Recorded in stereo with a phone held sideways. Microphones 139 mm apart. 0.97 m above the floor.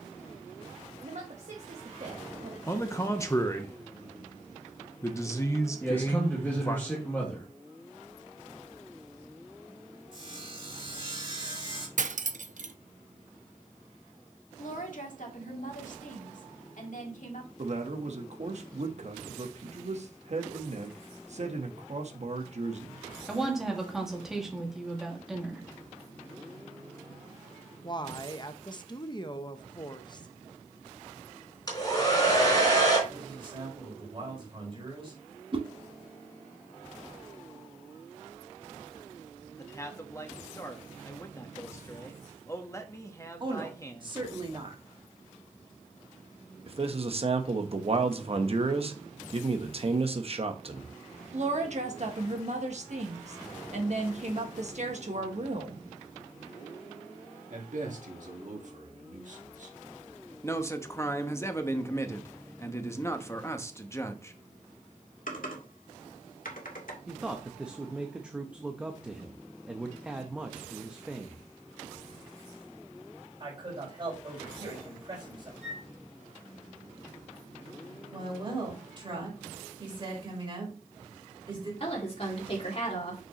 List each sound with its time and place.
1.0 s a woman speaking: 55° right (ahead or behind), 1.2 m
2.7 s a man speaking: 20° left (ahead or behind), 0.7 m
5.8 s a man speaking: 15° left (ahead or behind), 1.7 m
10.1 s sawing: 40° right (ahead or behind), 4.5 m
12.0 s cutlery clinking: 65° right (ahead or behind), 0.6 m
14.6 s a woman speaking: 65° left (ahead or behind), 1.8 m
17.6 s a man speaking: 55° right (ahead or behind), 1.2 m
23.3 s a woman speaking: 5° right (ahead or behind), 1.8 m
27.8 s a woman speaking: 35° left (ahead or behind), 0.7 m
31.7 s a hair dryer: 30° left (ahead or behind), 3.5 m
33.1 s a man speaking: 40° right (ahead or behind), 4.5 m
35.5 s a whoosh: 40° right (ahead or behind), 1.2 m
39.6 s a man speaking: 20° left (ahead or behind), 1.2 m
43.4 s a woman speaking: 35° right (ahead or behind), 1.5 m
46.7 s a man speaking: 45° right (ahead or behind), 1.0 m
51.3 s a woman speaking: 55° right (ahead or behind), 1.6 m
57.5 s a man speaking: 65° right (ahead or behind), 2 m
60.4 s a man speaking: 20° left (ahead or behind), 0.8 m
65.3 s typing on a keyboard: 90° left, 1.7 m
67.1 s a man speaking: 10° right (ahead or behind), 0.7 m
73.4 s a man speaking: 35° right (ahead or behind), 4.5 m
75.6 s a flute: 60° right (ahead or behind), 3.5 m
78.1 s a woman speaking: 35° right (ahead or behind), 4.5 m
81.8 s a woman speaking: 45° left (ahead or behind), 2 m